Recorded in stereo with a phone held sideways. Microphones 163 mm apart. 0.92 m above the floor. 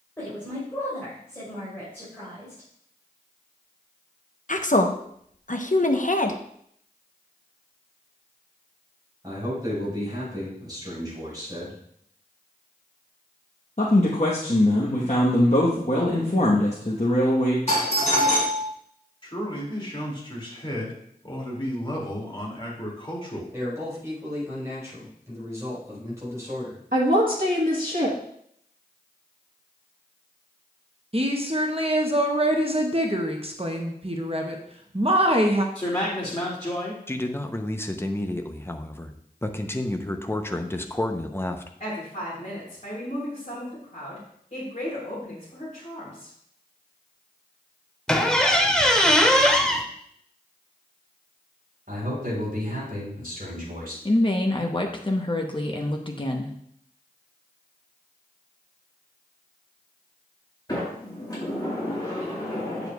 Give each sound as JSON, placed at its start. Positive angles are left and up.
{"t": 0.2, "sound": "a woman speaking", "side_deg": 15, "distance_m": 4.0}
{"t": 4.5, "sound": "a woman speaking", "side_deg": 55, "distance_m": 0.7}
{"t": 9.2, "sound": "a man speaking", "side_deg": -25, "distance_m": 4.5}
{"t": 13.8, "sound": "a man speaking", "side_deg": 45, "distance_m": 1.0}
{"t": 17.7, "sound": "a doorbell", "side_deg": 45, "distance_m": 1.9}
{"t": 19.2, "sound": "a man speaking", "side_deg": 30, "distance_m": 2.0}
{"t": 23.5, "sound": "a man speaking", "side_deg": -20, "distance_m": 4.0}
{"t": 26.9, "sound": "a woman speaking", "side_deg": -65, "distance_m": 1.2}
{"t": 31.1, "sound": "a woman speaking", "side_deg": -40, "distance_m": 0.7}
{"t": 35.8, "sound": "a man speaking", "side_deg": 25, "distance_m": 1.6}
{"t": 37.1, "sound": "a man speaking", "side_deg": 15, "distance_m": 0.6}
{"t": 41.8, "sound": "a woman speaking", "side_deg": 45, "distance_m": 2.5}
{"t": 48.1, "sound": "a squeak", "side_deg": 5, "distance_m": 0.7}
{"t": 51.9, "sound": "a man speaking", "side_deg": -70, "distance_m": 3.0}
{"t": 54.0, "sound": "a woman speaking", "side_deg": 30, "distance_m": 0.7}
{"t": 60.7, "sound": "a sliding door", "side_deg": 25, "distance_m": 4.5}